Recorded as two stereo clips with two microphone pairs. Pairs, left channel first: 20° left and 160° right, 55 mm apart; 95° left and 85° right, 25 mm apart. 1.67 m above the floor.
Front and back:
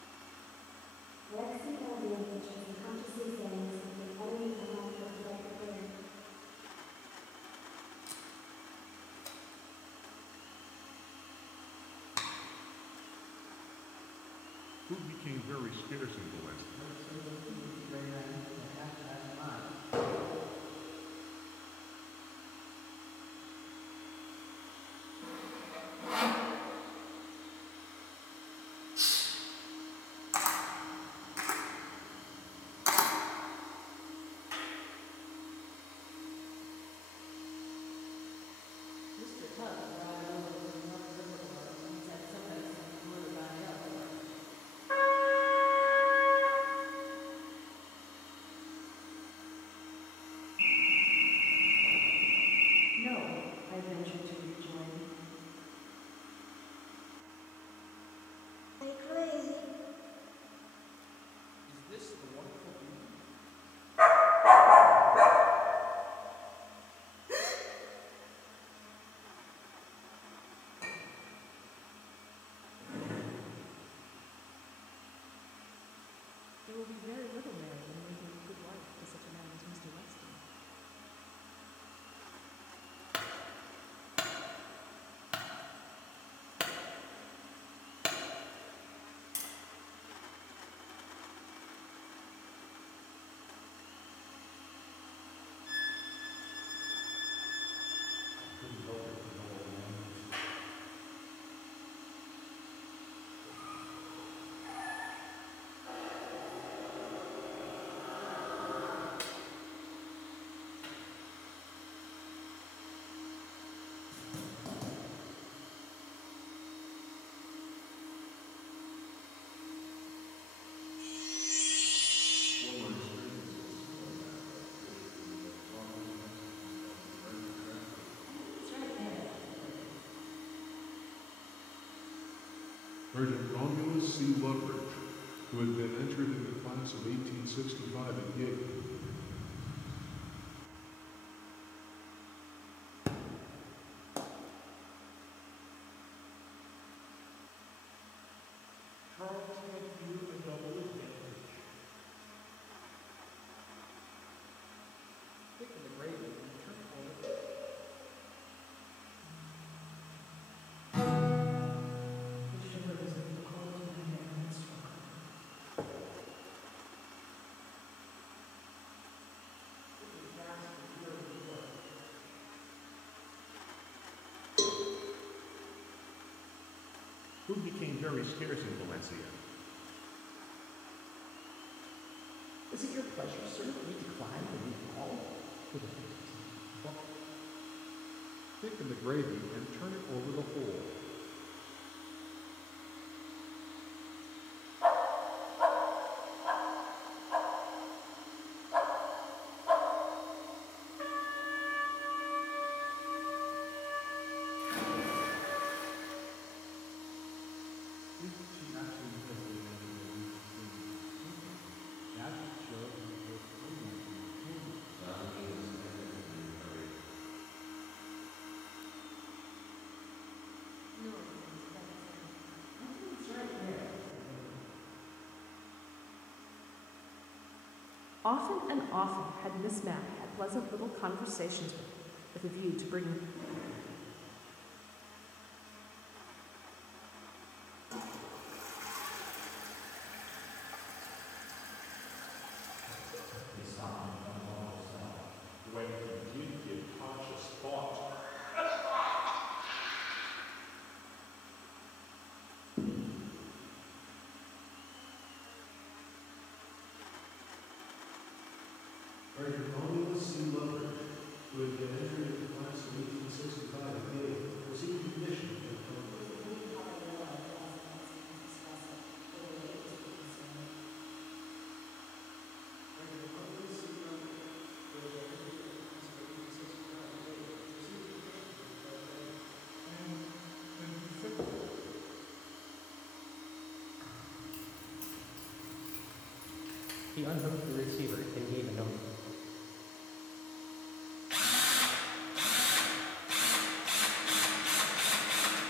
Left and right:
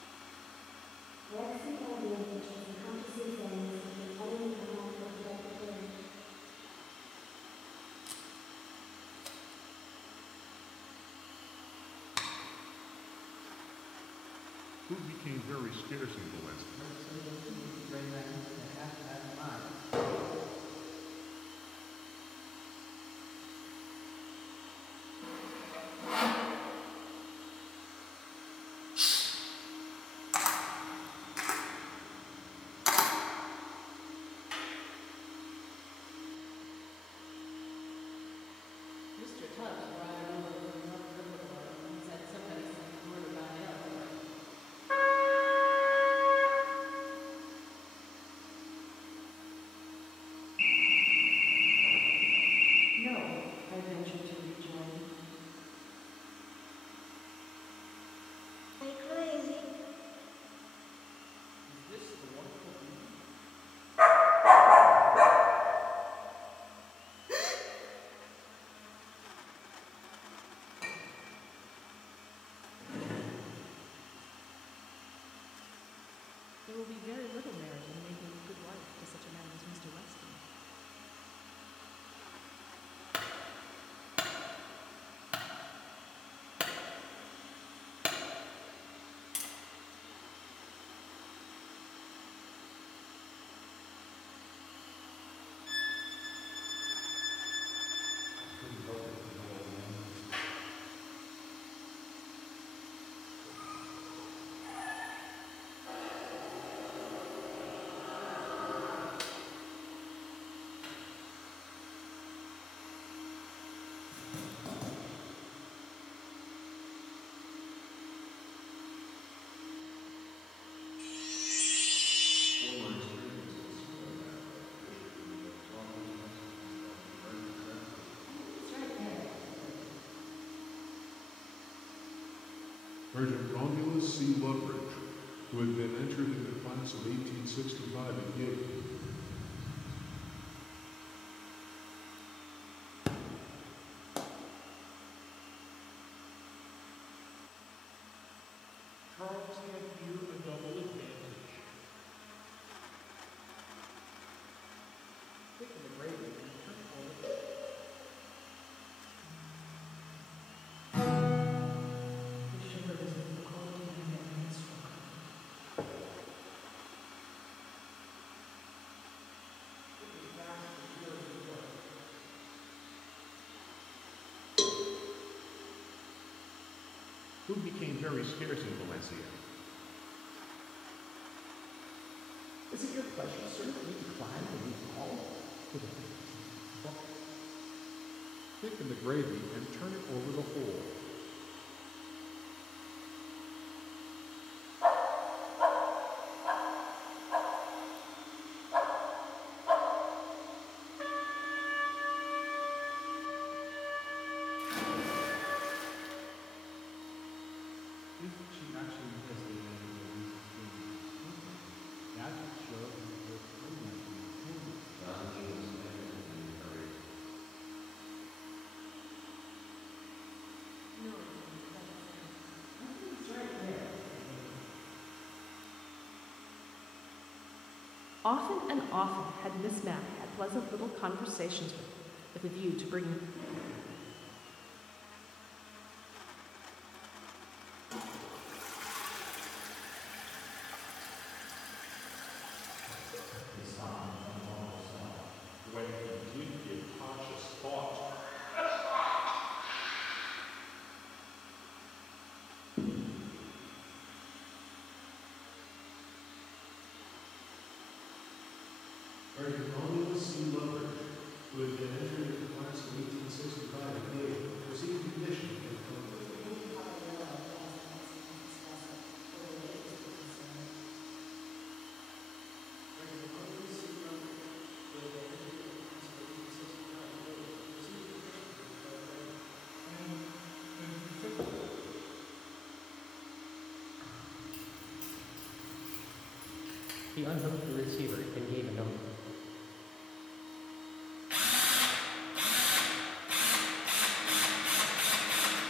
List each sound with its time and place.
1.3 s a woman speaking: 50° left, 3 m
8.1 s tape being pulled: 5° right, 1.0 m
14.9 s a man speaking: 100° right, 0.6 m
16.7 s a man speaking: 165° right, 1.6 m
19.9 s hammering: 5° left, 2.5 m
25.2 s sawing: 130° left, 1.0 m
29.0 s a hiss: 140° right, 1.1 m
30.3 s a camera shutter: 150° right, 1.0 m
34.5 s a clap: 140° right, 2.5 m
39.2 s a woman speaking: 30° left, 2 m
44.9 s a trumpet: 25° left, 2.5 m
50.6 s an alarm: 170° left, 0.8 m
53.0 s a woman speaking: 80° left, 2 m
58.8 s laughter: 45° left, 0.9 m
61.7 s a man speaking: 65° right, 1.1 m
64.0 s a dog barking: 40° right, 1.5 m
67.3 s a gasp: 115° right, 0.6 m
70.8 s a clink: 5° right, 1.3 m
72.8 s a drawer: 175° left, 1.1 m
76.7 s a woman speaking: 165° right, 0.5 m
83.1 s a clunk: 90° right, 1.0 m
89.3 s tapping: 155° right, 1.1 m
95.7 s a violin: 160° left, 1.2 m
98.4 s a man speaking: 35° right, 1.6 m
100.3 s a clap: 65° left, 2.5 m
103.5 s a squeak: 40° left, 1.4 m
105.9 s a zipper: 75° left, 2 m
109.2 s a snare drum: 45° left, 1.1 m
110.8 s a microwave: 40° right, 2 m
114.1 s writing: 55° right, 3 m
121.0 s a chime: 15° left, 2.0 m
122.6 s a man speaking: 50° left, 3 m
128.3 s a woman speaking: 90° left, 4 m
133.1 s a man speaking: 85° left, 1.1 m
138.6 s tapping: 70° left, 3.5 m
143.1 s an explosion: 150° right, 0.5 m
149.1 s a man speaking: 175° right, 1.3 m
155.6 s a man speaking: 130° left, 1.1 m
157.2 s a cowbell: 95° left, 3 m
159.0 s a phone buzzing: 10° right, 2.0 m
160.9 s a guitar: 95° left, 1.4 m
162.5 s a woman speaking: 30° left, 3 m
165.8 s knocking: 130° left, 0.7 m
170.0 s a man speaking: 35° left, 3.5 m
174.6 s a cowbell: 160° right, 0.5 m
177.5 s a man speaking: 70° left, 0.8 m
182.7 s a man speaking: 85° right, 0.8 m
188.6 s a man speaking: 175° left, 0.5 m
194.8 s a dog barking: 75° right, 1.4 m
201.0 s a trumpet: 45° left, 1.5 m
204.6 s a splash: 25° left, 1.1 m
208.2 s a man speaking: 175° right, 0.9 m
215.0 s a man speaking: 15° left, 3 m
220.9 s a woman speaking: 90° left, 2.5 m
222.8 s a woman speaking: 80° left, 3 m
228.2 s a woman speaking: 120° right, 0.6 m
233.3 s a drawer: 60° left, 2.5 m
237.9 s a toilet flushing: 170° right, 0.9 m
243.5 s a man speaking: 10° left, 4 m
245.7 s a man speaking: 55° left, 1.9 m
248.1 s a cough: 95° left, 2 m
252.8 s a thud: 125° left, 1.3 m
259.4 s a man speaking: 35° right, 3.5 m
266.1 s a woman speaking: 45° right, 3 m
273.0 s a man speaking: 10° left, 3 m
279.9 s a man speaking: 60° left, 2.5 m
281.4 s knocking: 35° left, 1.0 m
284.0 s keys jangling: 40° right, 2.5 m
287.2 s a man speaking: 100° right, 1.0 m
291.3 s a drill: 80° right, 1.5 m